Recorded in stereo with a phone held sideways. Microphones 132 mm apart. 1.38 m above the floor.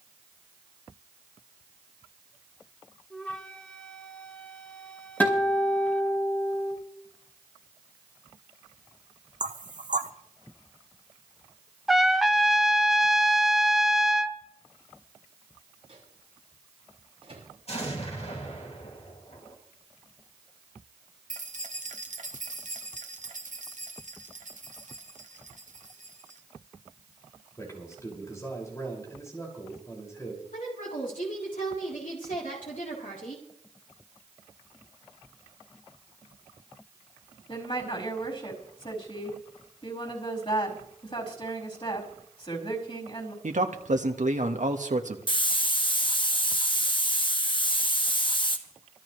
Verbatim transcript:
Reginald stood with his eyes round and his knuckles on his hip. Lieutenant Ruggles, do you mean to tell me that you'd say that to a dinner party? It might not, your worship, said she, be one of those that, without stirring a step, serve their king and... He talked pleasantly on all sorts of...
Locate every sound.
3.1 s a flute: 10° left (ahead or behind), 2.0 m
5.2 s a guitar: 10° left (ahead or behind), 5 m
9.4 s knocking: 75° right (ahead or behind), 0.9 m
11.9 s a trumpet: centre (ahead or behind), 0.9 m
15.9 s a microwave: 45° right (ahead or behind), 7 m
17.7 s an explosion: 50° left (ahead or behind), 2.5 m
21.3 s keys jangling: 75° right (ahead or behind), 1.4 m
27.6 s a man speaking: 25° left (ahead or behind), 6 m
30.5 s a woman speaking: 85° left, 4 m
37.5 s a woman speaking: 40° left (ahead or behind), 5 m
43.4 s a man speaking: 70° right (ahead or behind), 1.6 m
45.3 s a hiss: 40° left (ahead or behind), 1.4 m